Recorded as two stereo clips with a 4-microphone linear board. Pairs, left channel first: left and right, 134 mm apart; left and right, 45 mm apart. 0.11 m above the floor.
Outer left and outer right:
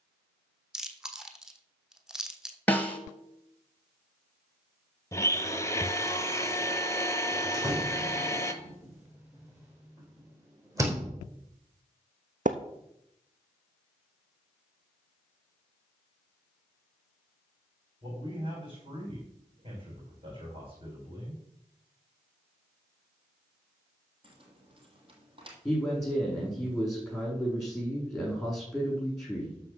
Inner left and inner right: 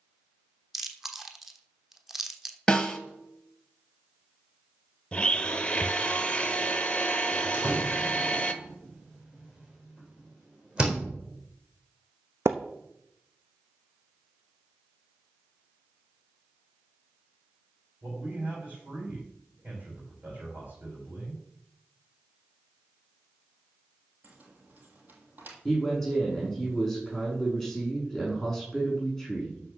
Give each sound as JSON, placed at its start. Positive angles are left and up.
{"t": 0.7, "sound": "chewing", "side_deg": -5, "distance_m": 1.3}
{"t": 2.7, "sound": "a snare drum", "side_deg": 10, "distance_m": 1.2}
{"t": 5.1, "sound": "a blender", "side_deg": 20, "distance_m": 0.9}
{"t": 7.5, "sound": "a door slam", "side_deg": -25, "distance_m": 4.5}
{"t": 12.4, "sound": "a splash", "side_deg": -70, "distance_m": 0.9}
{"t": 18.0, "sound": "a man speaking", "side_deg": -35, "distance_m": 6.5}
{"t": 24.2, "sound": "keys jangling", "side_deg": -40, "distance_m": 2.5}
{"t": 25.6, "sound": "a man speaking", "side_deg": 0, "distance_m": 6.0}